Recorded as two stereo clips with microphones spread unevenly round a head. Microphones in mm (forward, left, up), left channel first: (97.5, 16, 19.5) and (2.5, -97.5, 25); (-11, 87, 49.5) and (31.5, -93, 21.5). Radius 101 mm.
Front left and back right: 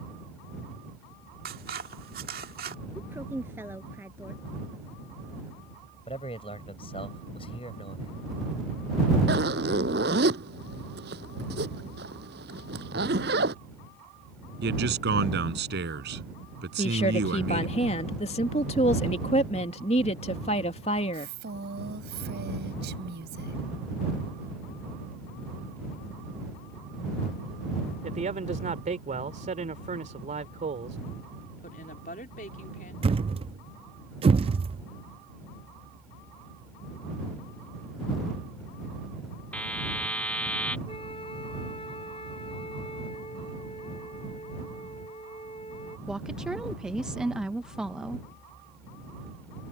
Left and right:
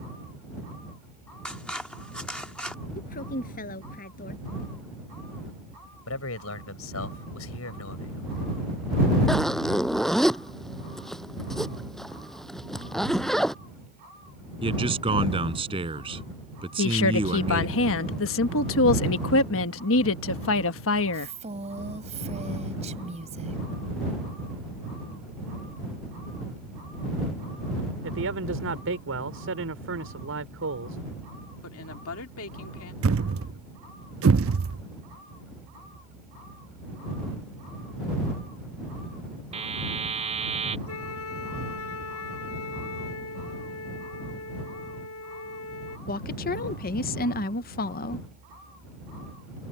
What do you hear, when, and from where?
1.4 s scissors: 170° right
3.0 s a woman speaking: 150° left
6.1 s a man speaking: 115° left
9.3 s a zipper: 170° right
14.6 s a man speaking: 140° right
16.8 s a woman speaking: 105° left
21.1 s a woman speaking: 135° right
28.0 s a man speaking: 95° right
31.6 s a woman speaking: 100° left
33.0 s a thud: 90° right
39.5 s a buzzer: 30° right
40.9 s a flute: 115° left
46.1 s a woman speaking: 145° left